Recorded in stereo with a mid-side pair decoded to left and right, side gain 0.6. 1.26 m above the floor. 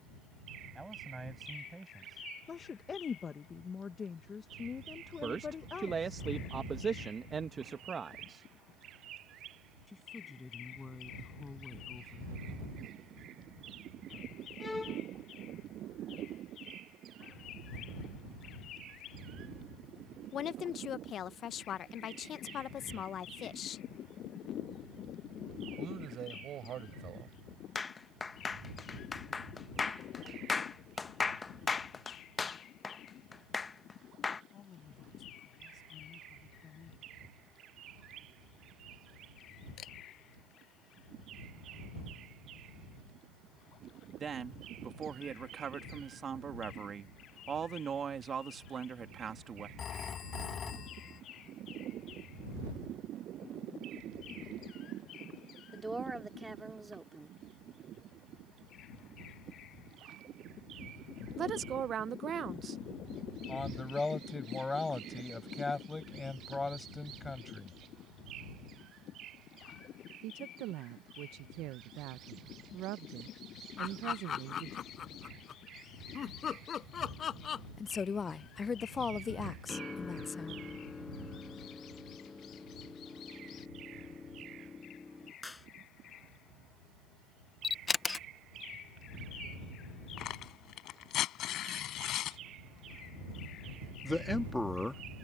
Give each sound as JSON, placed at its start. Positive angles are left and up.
{"t": 0.8, "sound": "a man speaking", "azimuth_deg": -10}
{"t": 2.5, "sound": "a woman speaking", "azimuth_deg": 30}
{"t": 5.2, "sound": "a man speaking", "azimuth_deg": -30}
{"t": 9.9, "sound": "a woman speaking", "azimuth_deg": 15}
{"t": 14.6, "sound": "a violin", "azimuth_deg": 15}
{"t": 20.3, "sound": "a woman speaking", "azimuth_deg": 50}
{"t": 25.8, "sound": "a man speaking", "azimuth_deg": -50}
{"t": 27.8, "sound": "a clap", "azimuth_deg": 25}
{"t": 34.5, "sound": "a man speaking", "azimuth_deg": 45}
{"t": 39.8, "sound": "a camera shutter", "azimuth_deg": 50}
{"t": 44.2, "sound": "a woman speaking", "azimuth_deg": -35}
{"t": 49.8, "sound": "a phone ringing", "azimuth_deg": 40}
{"t": 55.7, "sound": "a woman speaking", "azimuth_deg": -10}
{"t": 61.4, "sound": "a woman speaking", "azimuth_deg": -45}
{"t": 63.5, "sound": "a man speaking", "azimuth_deg": 15}
{"t": 70.2, "sound": "a woman speaking", "azimuth_deg": -70}
{"t": 73.8, "sound": "laughter", "azimuth_deg": 40}
{"t": 77.8, "sound": "a woman speaking", "azimuth_deg": 30}
{"t": 79.7, "sound": "a piano", "azimuth_deg": 20}
{"t": 85.4, "sound": "a clap", "azimuth_deg": 15}
{"t": 87.6, "sound": "a camera shutter", "azimuth_deg": 25}
{"t": 90.2, "sound": "tearing paper", "azimuth_deg": 60}
{"t": 94.0, "sound": "a man speaking", "azimuth_deg": 10}